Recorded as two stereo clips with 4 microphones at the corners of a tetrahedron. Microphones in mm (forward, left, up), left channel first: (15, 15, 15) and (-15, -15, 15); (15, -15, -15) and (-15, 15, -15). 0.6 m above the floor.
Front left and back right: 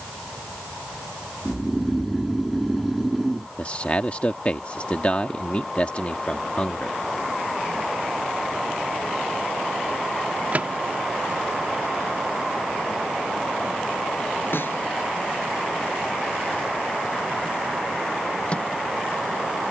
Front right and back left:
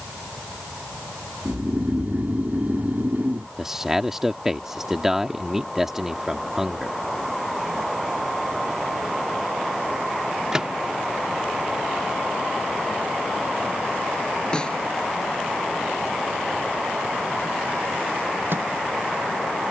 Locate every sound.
1.4 s snoring: 135° left
3.6 s a man speaking: 65° left
10.5 s a microwave: 155° right
14.5 s a snare drum: 25° left
18.5 s a microwave: 105° left